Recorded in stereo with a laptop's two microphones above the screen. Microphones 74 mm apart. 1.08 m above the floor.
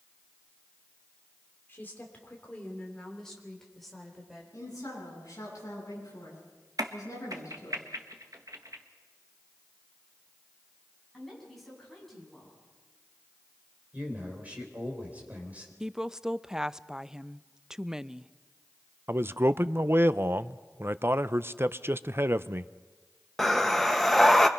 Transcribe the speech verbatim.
She stepped quickly in and round the screen to the side of the bed. In sorrow shalt thou bring forth. There's never an end to it. I meant to be so kind to you all. You know, she always bangs. People still pass by him. Too many. I was groping my way along when I thought I heard steps just ahead of me.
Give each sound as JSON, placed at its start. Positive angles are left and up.
{"t": 1.7, "sound": "a woman speaking", "side_deg": 30, "distance_m": 3.0}
{"t": 4.5, "sound": "a woman speaking", "side_deg": 50, "distance_m": 9.5}
{"t": 6.8, "sound": "a crack", "side_deg": -60, "distance_m": 1.4}
{"t": 11.1, "sound": "a woman speaking", "side_deg": 0, "distance_m": 7.5}
{"t": 13.9, "sound": "a man speaking", "side_deg": -20, "distance_m": 4.0}
{"t": 15.8, "sound": "a woman speaking", "side_deg": -10, "distance_m": 0.6}
{"t": 19.1, "sound": "a man speaking", "side_deg": -35, "distance_m": 0.6}
{"t": 23.4, "sound": "breathing", "side_deg": 5, "distance_m": 1.6}